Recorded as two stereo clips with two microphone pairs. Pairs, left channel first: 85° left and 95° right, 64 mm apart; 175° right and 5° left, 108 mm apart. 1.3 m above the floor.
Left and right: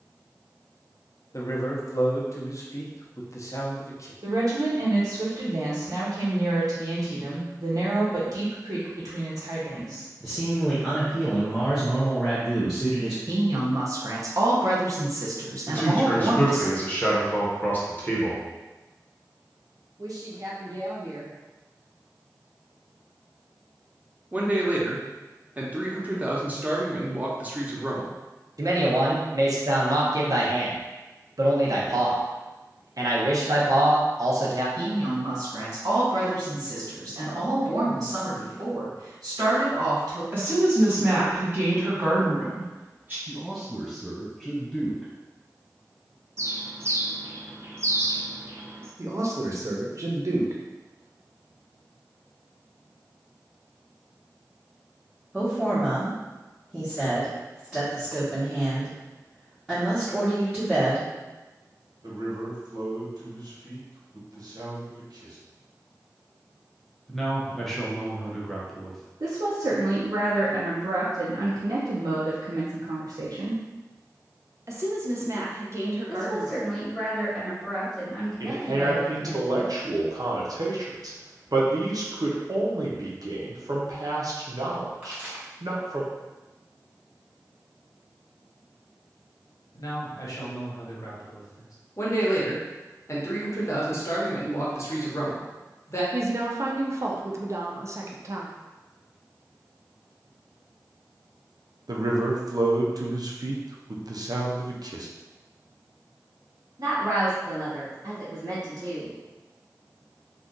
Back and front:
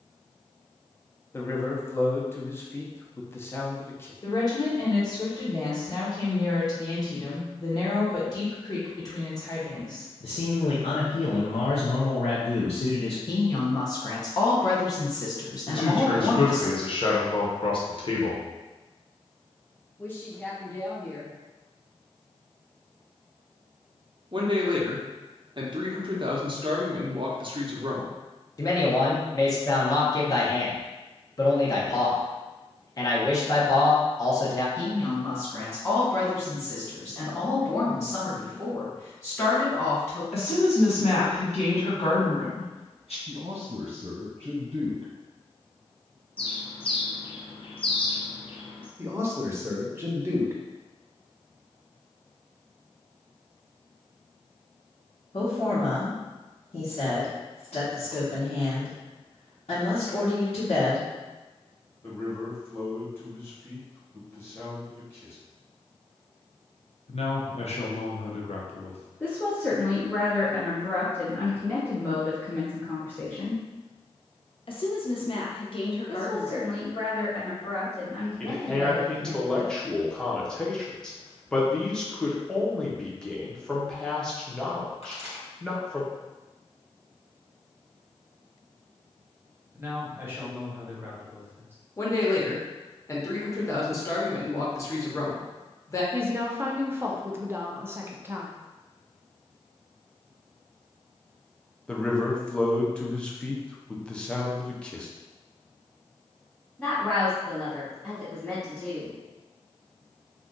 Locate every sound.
1.3 s a man speaking: 115° left, 0.6 m
4.2 s a woman speaking: 125° right, 1.3 m
10.2 s a man speaking: 175° left, 0.6 m
13.3 s a woman speaking: 125° right, 0.7 m
15.7 s a man speaking: 145° left, 0.9 m
20.0 s a woman speaking: 105° right, 0.9 m
24.3 s a man speaking: 35° right, 0.7 m
28.6 s a man speaking: 120° right, 0.8 m
34.8 s a woman speaking: 110° right, 1.6 m
40.3 s a woman speaking: 155° right, 1.4 m
43.3 s a man speaking: 15° right, 1.2 m
46.4 s a bird: 145° right, 0.5 m
49.0 s a man speaking: 60° right, 0.8 m
55.3 s a woman speaking: 175° right, 1.2 m
62.0 s a man speaking: 105° right, 1.2 m
67.1 s a man speaking: 170° left, 0.7 m
69.2 s a woman speaking: 105° right, 0.6 m
74.7 s a woman speaking: 140° right, 0.7 m
76.1 s a woman speaking: 175° left, 1.4 m
78.4 s a man speaking: 90° right, 0.8 m
85.0 s a pop: 165° right, 1.4 m
89.7 s a man speaking: 70° left, 0.9 m
92.0 s a man speaking: 125° left, 0.9 m
96.1 s a woman speaking: 60° right, 0.5 m
101.9 s a man speaking: 95° right, 0.5 m
106.8 s a woman speaking: 100° right, 1.3 m